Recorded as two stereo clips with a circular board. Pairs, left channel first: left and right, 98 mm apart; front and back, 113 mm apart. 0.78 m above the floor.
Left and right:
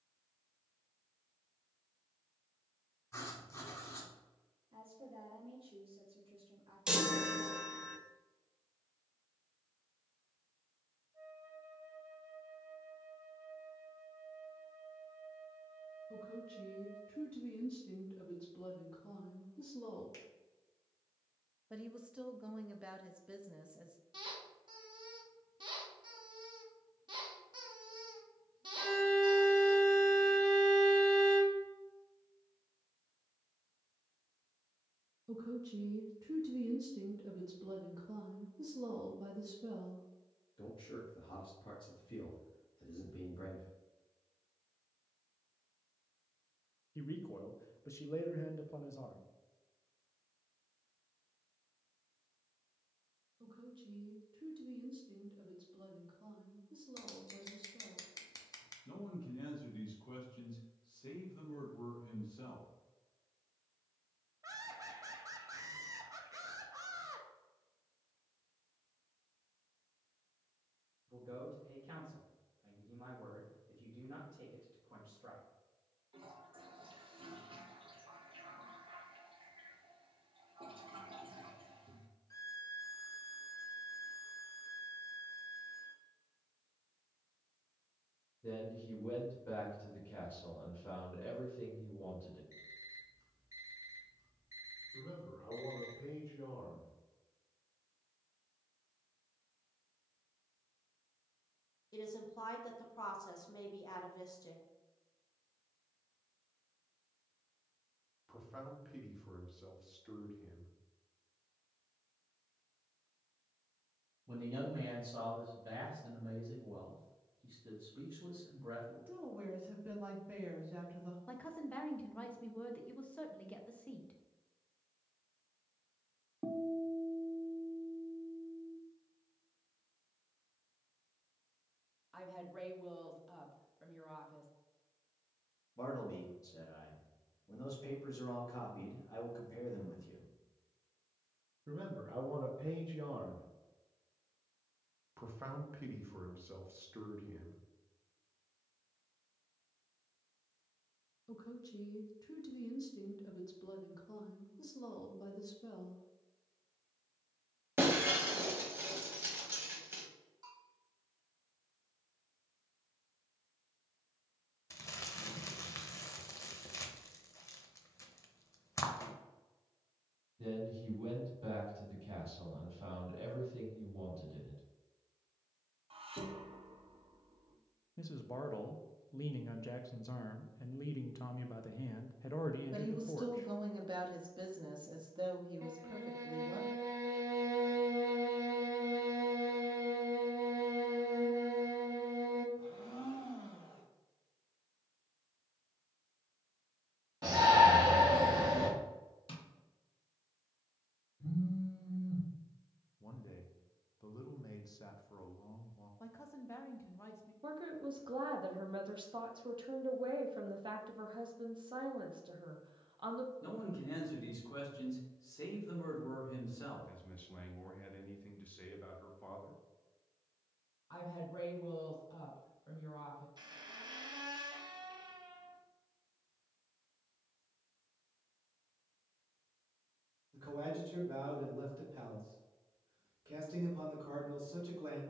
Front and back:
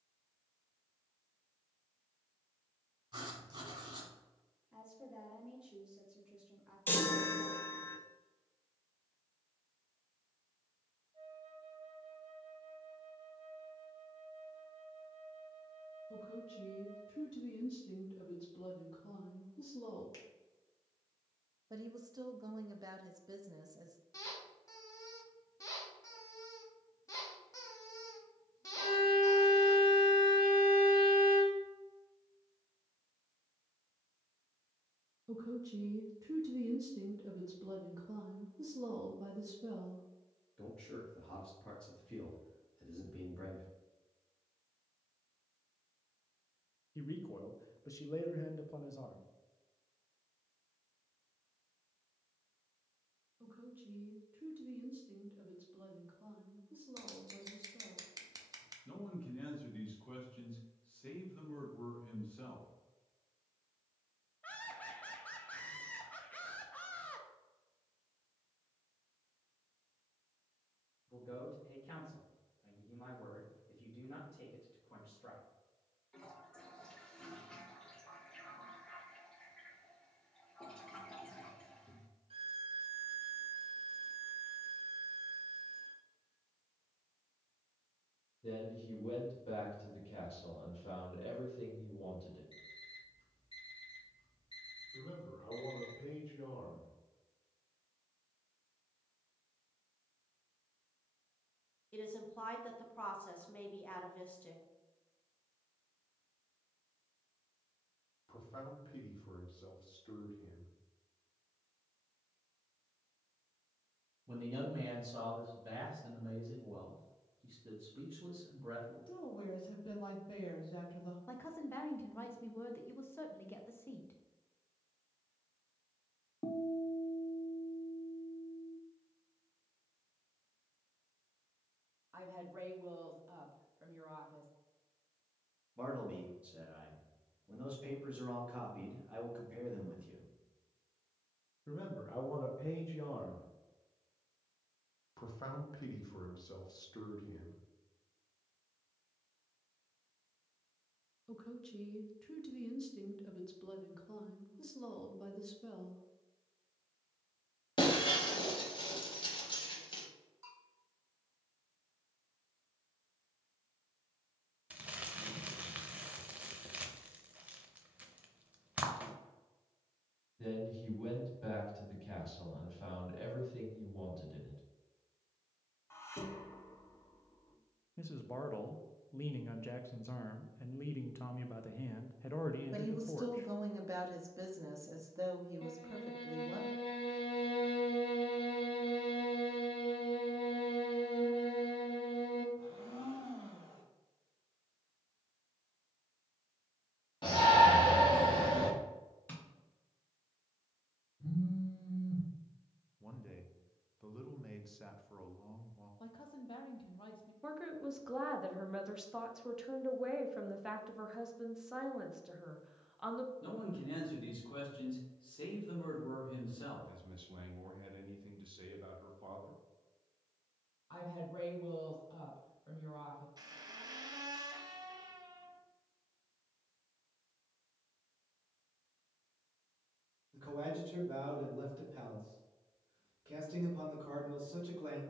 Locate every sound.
3.1 s writing: 140° left, 1.0 m
4.7 s a woman speaking: 100° right, 1.5 m
6.9 s a chime: 30° right, 0.6 m
11.1 s a flute: 135° right, 1.2 m
16.1 s a woman speaking: 30° left, 1.1 m
20.1 s a finger snap: 45° left, 1.1 m
21.7 s a woman speaking: 160° right, 0.6 m
24.1 s a squeak: 60° right, 1.0 m
28.8 s a violin: straight behind, 1.0 m
35.3 s a woman speaking: 130° right, 0.7 m
40.6 s a man speaking: 80° left, 1.5 m
47.0 s a man speaking: 45° left, 0.6 m
53.4 s a woman speaking: 110° right, 1.2 m
57.0 s scissors: 130° left, 0.6 m
58.9 s a man speaking: 75° left, 1.4 m
64.4 s laughter: 70° right, 0.6 m
71.1 s a man speaking: 55° right, 1.4 m
76.1 s a toilet flushing: 80° right, 0.6 m
82.3 s a violin: 145° left, 0.5 m
88.4 s a man speaking: 35° left, 1.5 m
92.5 s an alarm clock: 35° right, 1.3 m
94.9 s a man speaking: 50° left, 1.7 m
101.9 s a woman speaking: 70° left, 0.8 m
108.3 s a man speaking: 5° right, 1.1 m
114.3 s a man speaking: 135° right, 1.6 m
119.1 s a woman speaking: 25° right, 1.2 m
121.3 s a woman speaking: 35° left, 0.6 m
126.4 s a guitar: 25° right, 0.5 m
132.1 s a woman speaking: 175° right, 0.8 m
135.8 s a man speaking: 110° left, 1.3 m
141.7 s a man speaking: 60° right, 0.7 m
145.2 s a man speaking: 35° right, 0.9 m
151.3 s a woman speaking: 80° left, 0.7 m
157.8 s breaking glass: 25° right, 0.9 m
160.4 s a bell: 120° right, 1.6 m
164.7 s crumpling: 110° left, 0.6 m
170.4 s a man speaking: 90° right, 1.9 m
175.9 s dishes clattering: 70° right, 0.5 m
178.0 s a man speaking: 55° left, 0.5 m
182.7 s a woman speaking: 120° right, 0.8 m
185.6 s a violin: 30° right, 0.5 m
192.6 s a blender: 55° left, 1.7 m
197.2 s a shout: 45° right, 1.1 m
199.3 s tapping: 75° left, 1.0 m
201.2 s a phone buzzing: 35° left, 1.5 m
203.0 s a man speaking: 85° left, 0.6 m
206.0 s a woman speaking: 30° left, 0.7 m
207.4 s a woman speaking: 95° right, 0.7 m
213.4 s a man speaking: 40° left, 1.5 m
216.9 s a man speaking: 160° left, 0.9 m
220.9 s a woman speaking: 50° left, 2 m
223.4 s a squeak: 130° right, 0.5 m
230.3 s a man speaking: 120° right, 1.5 m